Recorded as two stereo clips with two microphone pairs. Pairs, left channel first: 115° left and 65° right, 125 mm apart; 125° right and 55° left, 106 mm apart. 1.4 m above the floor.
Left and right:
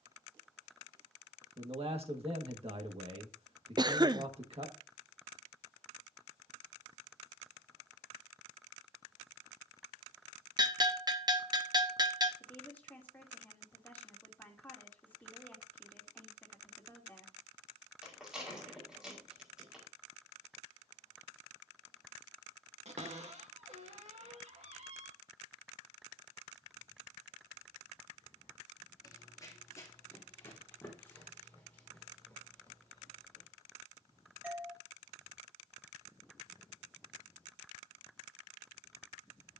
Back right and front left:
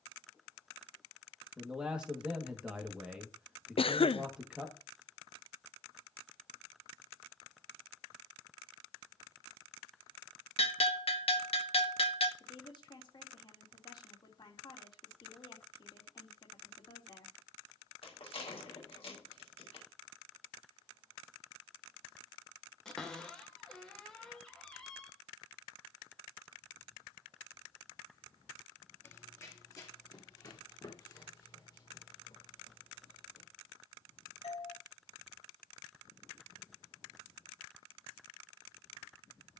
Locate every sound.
1.6 s a man speaking: 30° right, 2 m
3.8 s a cough: 115° right, 0.6 m
10.6 s a bell: 120° right, 1.3 m
12.4 s a woman speaking: 170° right, 3.5 m
18.0 s a rattle: 150° right, 5.5 m
22.9 s a cupboard door: 45° right, 2.5 m
29.0 s running footsteps: 170° left, 2.5 m; by 33.5 s 165° right, 6.5 m
34.4 s a doorbell: 140° right, 3.5 m